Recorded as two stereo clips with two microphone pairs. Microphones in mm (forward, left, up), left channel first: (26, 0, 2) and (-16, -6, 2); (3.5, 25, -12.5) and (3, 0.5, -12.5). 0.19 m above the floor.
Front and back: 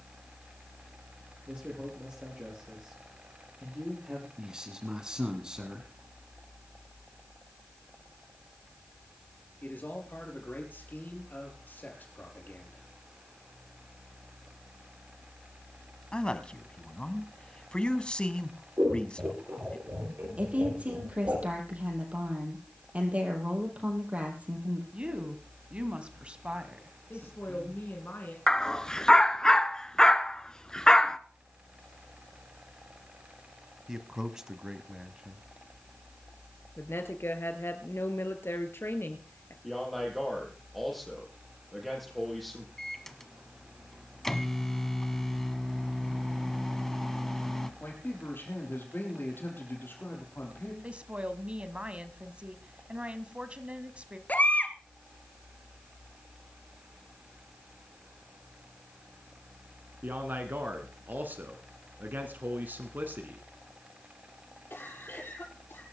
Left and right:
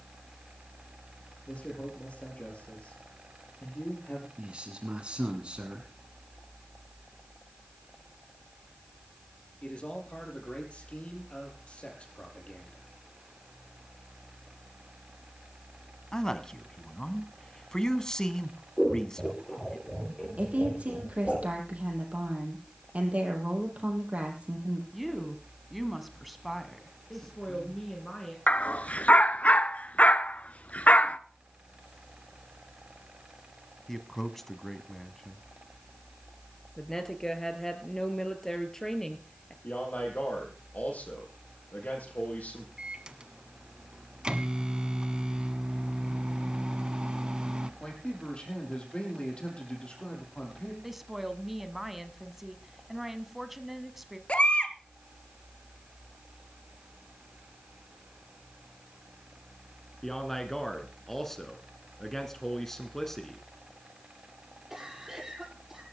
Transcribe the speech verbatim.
Mister Hope must have justice. And you have... This is my son, sir. It is all part of a great scheme of sex propaganda. I like you, he went on, for you seem reasonable. If he had seen Chris dart behind the barn, and there roll upon the grass in some... You, you must perspire. They spoiled me and my... He approached the great mansion. But Netica had had no military training. Be on thy guard, also, against holy soup. My feverish hand has vainly attempted to describe upon paper. They spoiled me in my infancy, and my unfortunate experience. Be on thy guard, also, against holy simplicity.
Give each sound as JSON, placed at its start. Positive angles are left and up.
{"t": 1.5, "sound": "a man speaking", "azimuth_deg": 125, "distance_m": 5.0}
{"t": 4.4, "sound": "a man speaking", "azimuth_deg": -105, "distance_m": 1.8}
{"t": 9.6, "sound": "a man speaking", "azimuth_deg": 50, "distance_m": 5.5}
{"t": 16.1, "sound": "a man speaking", "azimuth_deg": 50, "distance_m": 1.2}
{"t": 18.8, "sound": "scissors", "azimuth_deg": 155, "distance_m": 10.0}
{"t": 20.4, "sound": "a woman speaking", "azimuth_deg": -115, "distance_m": 5.0}
{"t": 24.9, "sound": "a woman speaking", "azimuth_deg": 180, "distance_m": 1.6}
{"t": 27.1, "sound": "a woman speaking", "azimuth_deg": 20, "distance_m": 2.5}
{"t": 28.5, "sound": "a dog barking", "azimuth_deg": 80, "distance_m": 0.8}
{"t": 33.9, "sound": "a man speaking", "azimuth_deg": 140, "distance_m": 1.1}
{"t": 36.8, "sound": "a woman speaking", "azimuth_deg": 20, "distance_m": 3.0}
{"t": 39.6, "sound": "a man speaking", "azimuth_deg": 95, "distance_m": 5.5}
{"t": 42.8, "sound": "a microwave", "azimuth_deg": -70, "distance_m": 1.4}
{"t": 47.8, "sound": "a man speaking", "azimuth_deg": 40, "distance_m": 6.5}
{"t": 50.8, "sound": "a woman speaking", "azimuth_deg": -165, "distance_m": 1.4}
{"t": 54.3, "sound": "a baby crying", "azimuth_deg": 55, "distance_m": 1.5}
{"t": 60.0, "sound": "a man speaking", "azimuth_deg": 160, "distance_m": 1.6}
{"t": 64.7, "sound": "a cough", "azimuth_deg": -15, "distance_m": 7.0}